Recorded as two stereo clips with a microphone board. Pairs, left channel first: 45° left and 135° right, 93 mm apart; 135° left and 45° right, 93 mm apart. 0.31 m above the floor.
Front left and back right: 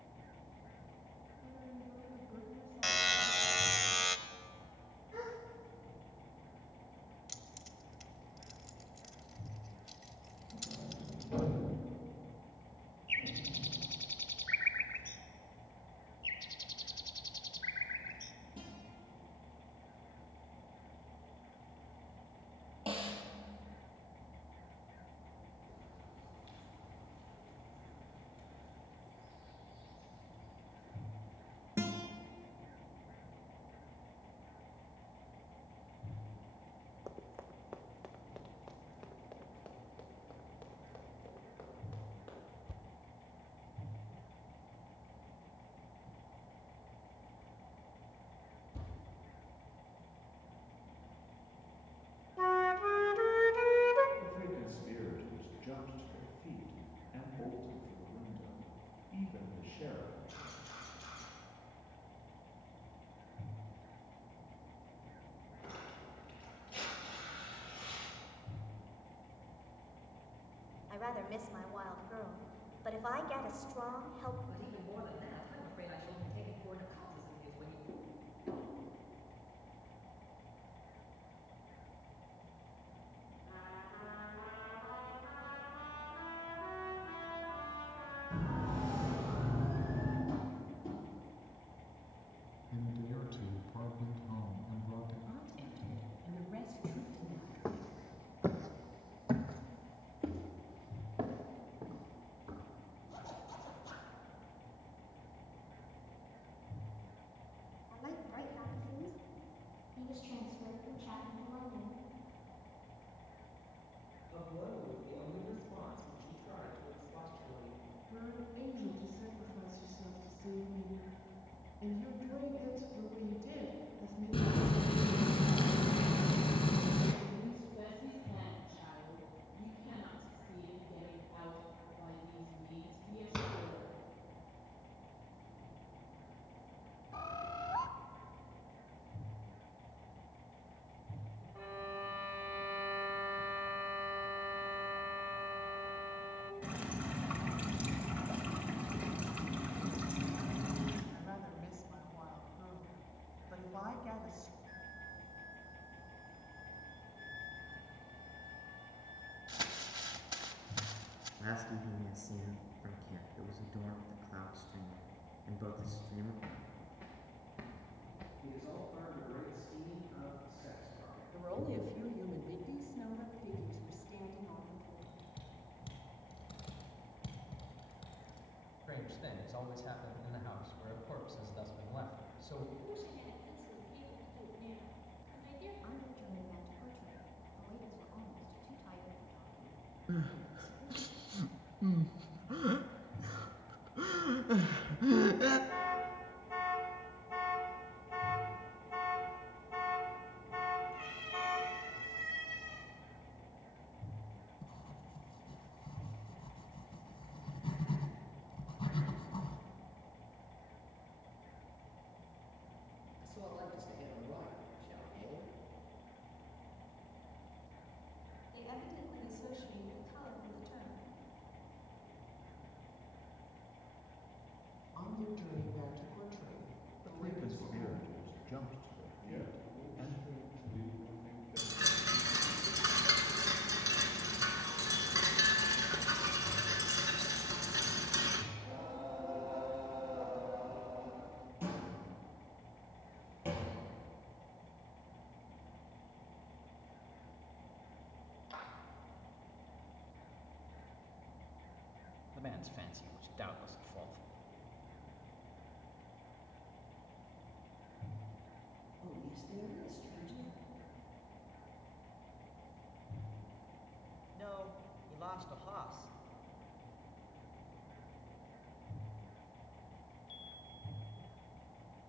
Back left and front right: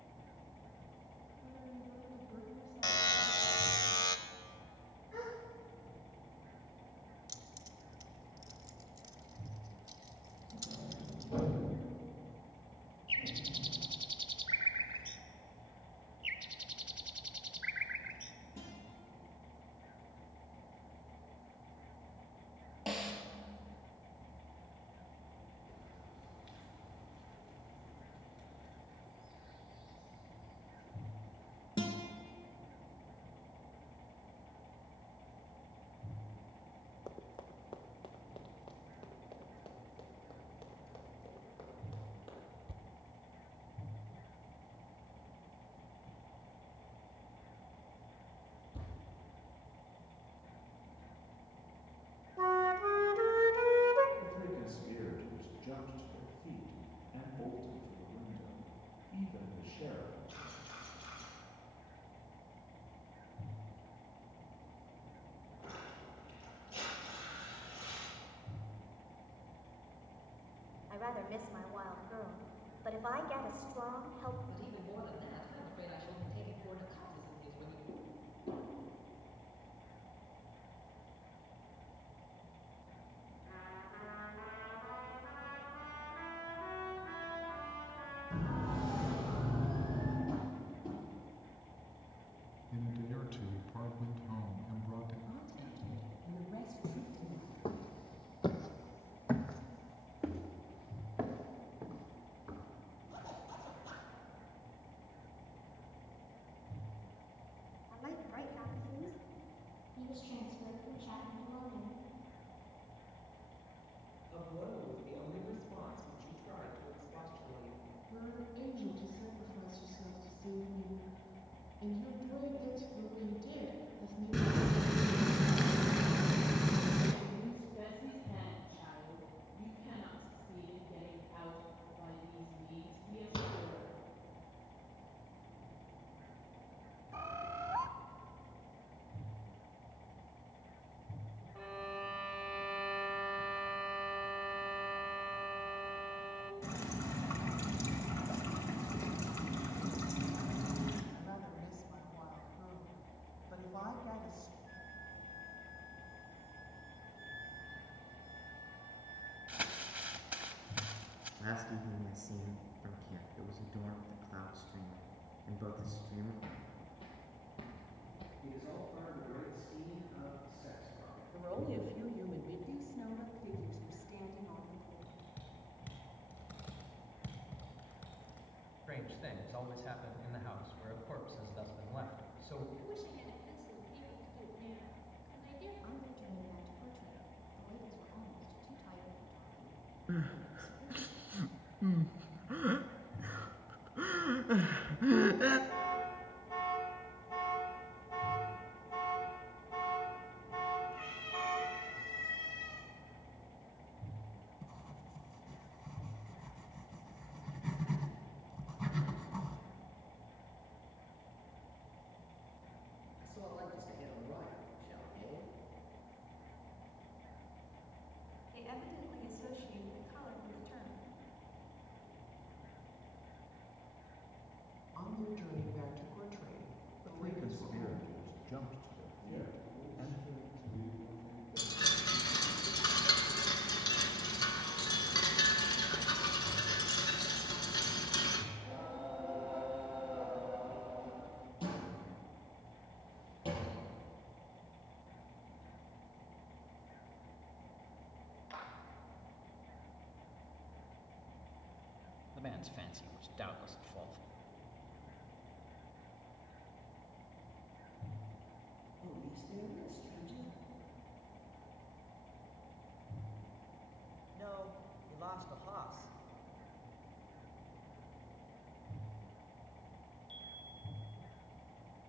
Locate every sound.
1.4 s a woman speaking: 140° right, 2.5 m; by 3.8 s 130° left, 2 m
2.8 s a buzzer: 135° left, 0.6 m
5.1 s a gasp: 150° right, 5.5 m
7.3 s keys jangling: 45° right, 0.8 m
10.5 s a sliding door: 125° left, 6 m
13.1 s a bird: 20° right, 0.6 m
16.2 s a bird: 30° left, 0.7 m
18.6 s a guitar: 165° right, 7 m
22.9 s a snare drum: 135° right, 2.5 m
25.7 s a bird: 130° right, 5 m
31.8 s a guitar: 165° left, 1.9 m
37.1 s running footsteps: 175° left, 0.8 m; by 42.5 s 110° left, 4 m
42.7 s a thud: 55° right, 0.7 m
48.7 s a thud: 110° left, 4.5 m
52.4 s a flute: 45° right, 1.0 m
54.2 s a man speaking: 115° left, 5 m
60.3 s a camera shutter: 100° left, 7 m
65.6 s tearing paper: 115° left, 6.5 m
70.9 s a woman speaking: 50° right, 1.4 m
74.5 s a man speaking: 165° left, 4.5 m
77.9 s dishes clattering: 140° left, 3.5 m
83.5 s a trumpet: 90° left, 3.5 m
88.3 s a siren: 175° right, 6 m; by 90.2 s 160° left, 5.5 m
90.3 s tapping: 95° left, 5 m
92.7 s a man speaking: 55° left, 2 m
95.3 s a woman speaking: 145° left, 1.9 m
96.8 s footsteps: 105° left, 1.5 m; by 102.7 s 115° right, 3.5 m
103.1 s a zipper: 95° left, 2.5 m
107.9 s a woman speaking: 85° left, 2.5 m
110.0 s a woman speaking: 140° left, 3.5 m
114.3 s a woman speaking: 90° left, 5.5 m
118.1 s a woman speaking: 165° left, 4 m
124.3 s boiling: 50° left, 1.8 m
127.2 s a woman speaking: 65° left, 7 m
133.3 s a gunshot: 130° left, 1.2 m
137.1 s a bird: 10° left, 0.6 m
141.6 s a violin: 105° right, 0.7 m
146.6 s dripping: 160° left, 1.3 m
151.1 s a woman speaking: 145° left, 2 m
154.7 s a flute: 165° right, 4.5 m
159.5 s crumpling: 115° right, 0.8 m
161.4 s a man speaking: 95° right, 3 m
166.4 s footsteps: 155° left, 5 m; by 168.3 s 150° left, 2.5 m
168.4 s a man speaking: 105° left, 4 m
171.3 s a woman speaking: 105° right, 1.3 m
172.7 s a woman speaking: 95° left, 2.5 m
175.0 s typing on a keyboard: 65° left, 1.9 m
178.9 s a man speaking: 65° left, 2.0 m
182.8 s a woman speaking: 135° right, 6 m
185.8 s a woman speaking: 110° left, 3 m
190.1 s crying: 115° right, 0.5 m
195.7 s an alarm: 175° left, 2.5 m
200.9 s a cat meowing: 150° right, 7 m
204.6 s writing: 45° left, 1.5 m
213.2 s a man speaking: 155° right, 5.5 m
218.5 s a woman speaking: 75° left, 2.5 m
224.9 s a woman speaking: 80° left, 3 m
227.0 s a man speaking: 95° left, 1.1 m
229.2 s a man speaking: 125° left, 4.5 m
231.6 s a chime: 175° left, 0.9 m
238.5 s singing: 115° right, 1.1 m
241.6 s a door slam: 160° left, 4.5 m
248.5 s a clap: 70° left, 5.5 m
252.3 s a man speaking: 115° right, 1.0 m
259.0 s a man speaking: 165° right, 6 m
264.4 s a man speaking: 65° right, 1.1 m
270.3 s a chime: 55° left, 2.5 m